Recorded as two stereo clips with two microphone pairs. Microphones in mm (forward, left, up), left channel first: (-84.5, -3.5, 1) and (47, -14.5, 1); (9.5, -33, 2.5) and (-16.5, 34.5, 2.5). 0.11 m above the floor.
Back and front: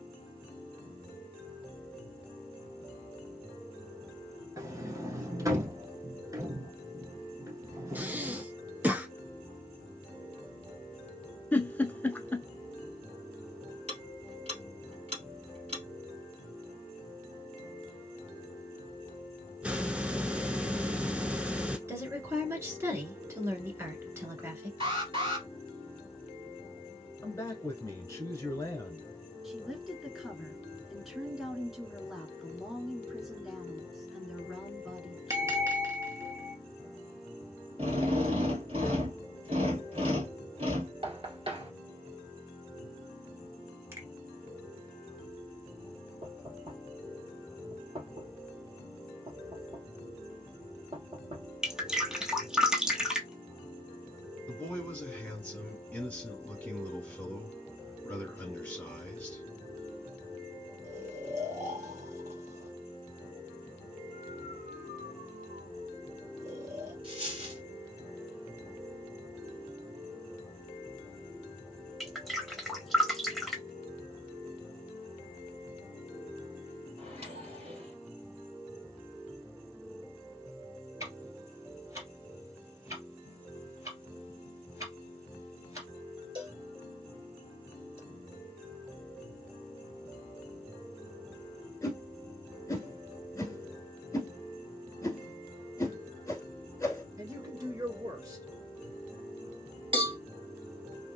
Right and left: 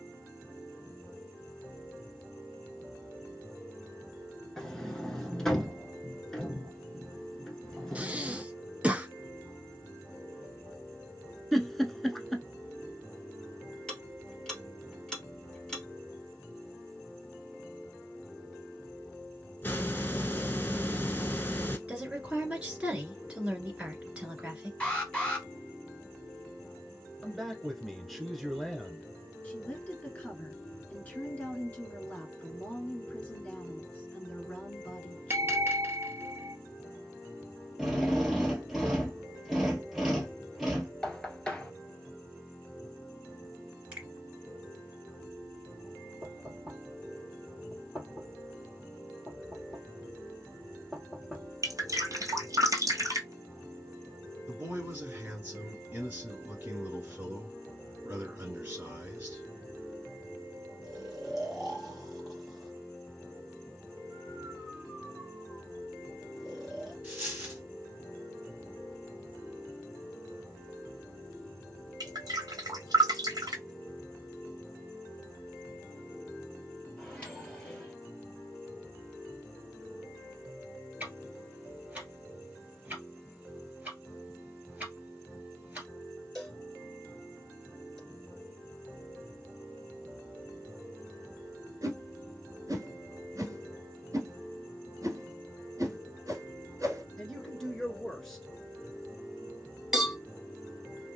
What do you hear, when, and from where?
4.6 s a sliding door: 10° left, 1.0 m
8.0 s breathing: 60° left, 0.6 m
11.5 s a giggle: 150° right, 0.7 m
13.9 s ticking: 10° left, 2 m
19.6 s a hiss: 75° right, 0.6 m
21.9 s a woman speaking: 50° left, 2.0 m
24.8 s an alarm: 5° left, 2.5 m
27.2 s a man speaking: 155° right, 1.1 m
29.4 s a woman speaking: 90° right, 1.4 m
35.3 s a bell: 60° left, 1.0 m
37.8 s a drill: 25° left, 1.4 m
41.0 s knocking: 5° left, 1.3 m
43.9 s a finger snap: 45° left, 1.8 m
46.2 s knocking: 30° left, 2 m
51.6 s dripping: 80° left, 1.0 m
54.5 s a man speaking: 120° left, 1.6 m
60.8 s snoring: 25° left, 1.3 m
67.0 s a dropped coin: 40° left, 1.7 m
72.0 s dripping: 85° left, 1.2 m
77.0 s a microwave: 5° left, 2 m
81.0 s ticking: 45° left, 2 m
86.3 s a cowbell: 15° left, 1.7 m
91.8 s a whoosh: 120° left, 1.8 m
97.2 s a woman speaking: 15° left, 1.4 m
99.9 s a cowbell: 30° left, 2.5 m